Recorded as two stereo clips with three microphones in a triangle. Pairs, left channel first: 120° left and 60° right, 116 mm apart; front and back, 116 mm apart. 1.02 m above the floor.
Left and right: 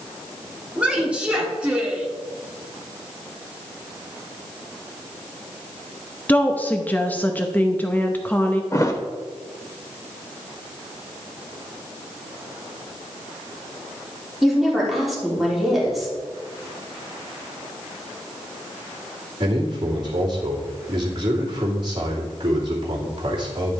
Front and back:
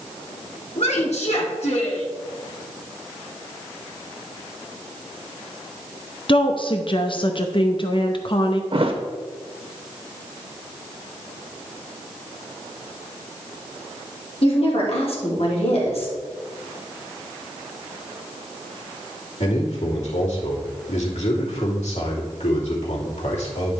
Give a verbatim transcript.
Rejected! Don't suggest such a thing to Aunt Connie. You've never asked me what it is. An influence also is exerted from the side of goods upon the price of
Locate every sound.
0.8 s a woman speaking: 20° left, 2 m
6.3 s a woman speaking: 45° left, 0.8 m
8.7 s a thud: 175° left, 1.0 m
14.4 s a woman speaking: 30° left, 3 m
19.4 s a man speaking: 15° right, 3 m